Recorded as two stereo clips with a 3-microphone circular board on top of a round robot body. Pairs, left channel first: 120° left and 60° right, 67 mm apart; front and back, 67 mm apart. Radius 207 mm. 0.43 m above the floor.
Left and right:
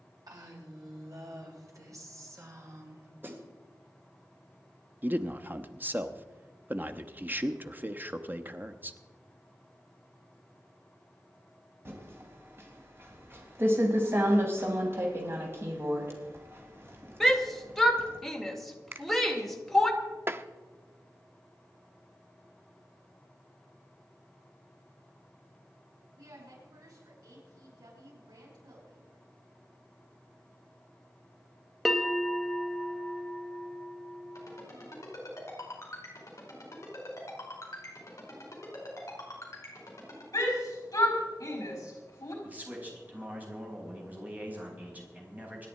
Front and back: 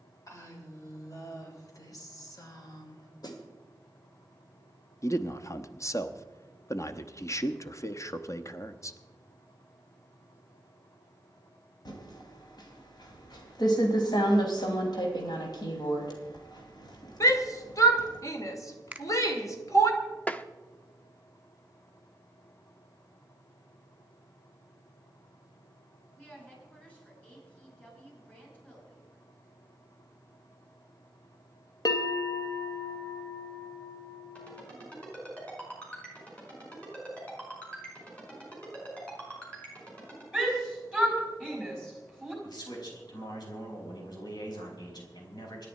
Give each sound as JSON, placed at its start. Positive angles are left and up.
{"t": 0.3, "sound": "a woman speaking", "azimuth_deg": -35, "distance_m": 4.5}
{"t": 3.2, "sound": "a snare drum", "azimuth_deg": 0, "distance_m": 2.0}
{"t": 5.0, "sound": "a man speaking", "azimuth_deg": -10, "distance_m": 1.2}
{"t": 11.8, "sound": "typing on a keyboard", "azimuth_deg": -5, "distance_m": 2.5}
{"t": 17.2, "sound": "a shout", "azimuth_deg": 35, "distance_m": 2.5}
{"t": 18.9, "sound": "a finger snap", "azimuth_deg": -110, "distance_m": 1.3}
{"t": 20.3, "sound": "tapping", "azimuth_deg": -50, "distance_m": 1.0}
{"t": 26.2, "sound": "a woman speaking", "azimuth_deg": -70, "distance_m": 8.5}
{"t": 31.9, "sound": "a bell", "azimuth_deg": 30, "distance_m": 0.8}
{"t": 34.4, "sound": "a ringtone", "azimuth_deg": 75, "distance_m": 5.5}
{"t": 40.3, "sound": "a shout", "azimuth_deg": 85, "distance_m": 5.0}
{"t": 42.4, "sound": "a man speaking", "azimuth_deg": 5, "distance_m": 4.5}